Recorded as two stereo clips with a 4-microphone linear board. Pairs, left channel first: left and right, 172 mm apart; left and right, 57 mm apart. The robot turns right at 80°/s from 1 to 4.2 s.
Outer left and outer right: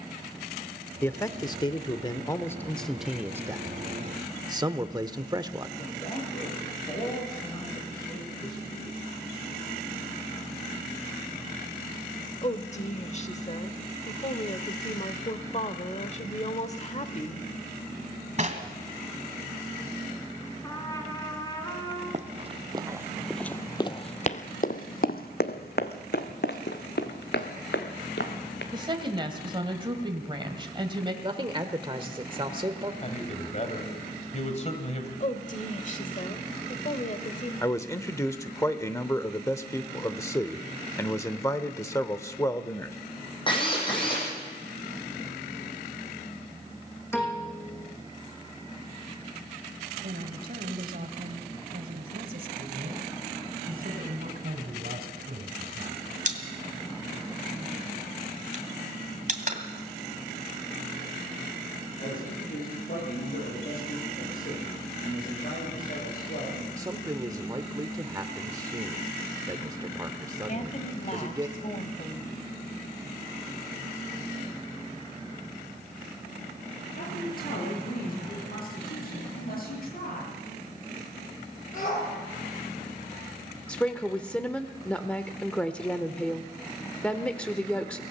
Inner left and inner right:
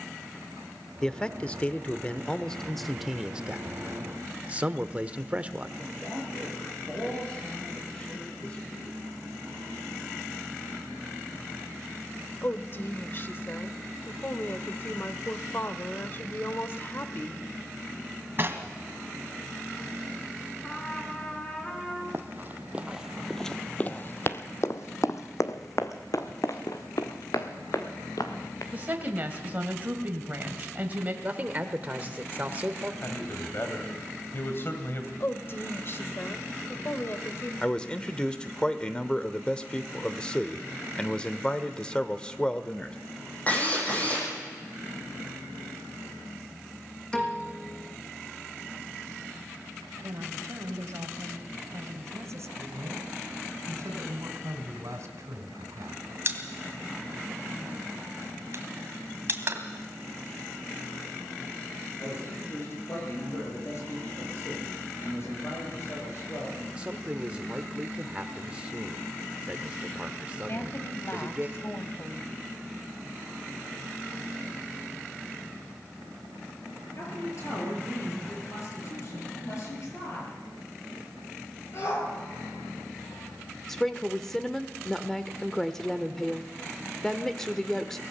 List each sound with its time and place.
1.0 s a man speaking: 10° left (ahead or behind), 0.8 m; by 5.7 s 25° right (ahead or behind), 0.8 m
5.8 s a man speaking: 25° left (ahead or behind), 9 m
12.4 s a woman speaking: 40° left (ahead or behind), 1.0 m
18.4 s knocking: 45° right (ahead or behind), 2.5 m
20.6 s a trumpet: 20° left (ahead or behind), 4 m
22.1 s running footsteps: 45° right (ahead or behind), 0.9 m; by 28.6 s 80° left, 3 m
28.7 s a woman speaking: 30° right (ahead or behind), 2.0 m
31.2 s a man speaking: 30° right (ahead or behind), 1.1 m
33.0 s a man speaking: 45° left (ahead or behind), 2.5 m
35.2 s a woman speaking: 45° left (ahead or behind), 1.6 m
37.6 s a man speaking: 15° left (ahead or behind), 0.9 m
43.5 s a drill: 30° left (ahead or behind), 7 m
47.1 s a piano: 15° left (ahead or behind), 5.5 m
50.0 s a woman speaking: 60° right (ahead or behind), 2 m
52.6 s a man speaking: 60° right (ahead or behind), 3 m
56.2 s a pop: 50° right (ahead or behind), 2 m
62.0 s a man speaking: 55° left (ahead or behind), 7.5 m
66.8 s a man speaking: 20° right (ahead or behind), 0.9 m
70.5 s a woman speaking: 45° left (ahead or behind), 2 m
77.0 s a woman speaking: 60° left (ahead or behind), 8 m
81.7 s a shout: 50° left (ahead or behind), 9.5 m
83.7 s a woman speaking: 5° left (ahead or behind), 0.9 m